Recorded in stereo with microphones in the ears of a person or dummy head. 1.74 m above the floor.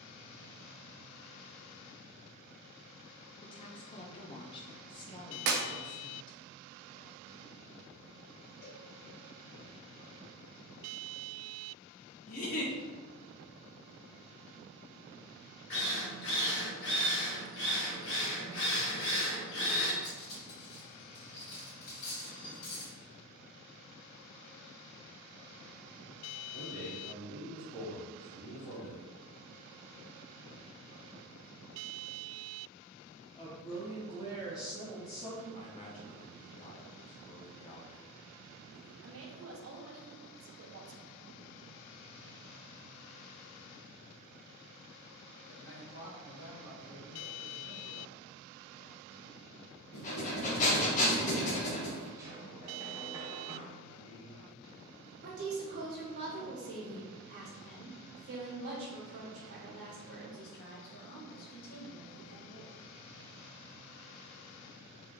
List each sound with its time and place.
3.4 s a woman speaking: 35° left (ahead or behind), 0.6 m
5.5 s a clap: 60° right (ahead or behind), 0.6 m
8.6 s a cowbell: 40° left (ahead or behind), 0.8 m
12.3 s a giggle: 45° left (ahead or behind), 0.8 m
15.7 s a drill: 60° left (ahead or behind), 1.4 m
20.0 s cutlery clinking: 55° left (ahead or behind), 2.0 m
26.5 s a man speaking: 15° right (ahead or behind), 1.9 m
33.4 s a woman speaking: 25° left (ahead or behind), 1.7 m
35.5 s a man speaking: 30° left (ahead or behind), 0.9 m
39.0 s a woman speaking: 70° right (ahead or behind), 0.8 m
45.5 s a man speaking: 65° left (ahead or behind), 1.5 m
49.9 s breathing: 50° left (ahead or behind), 1.1 m
52.2 s knocking: 10° right (ahead or behind), 0.8 m
53.9 s a man speaking: 15° right (ahead or behind), 1.6 m
55.2 s a woman speaking: 75° right (ahead or behind), 1.2 m
60.3 s a woman speaking: 55° left (ahead or behind), 1.1 m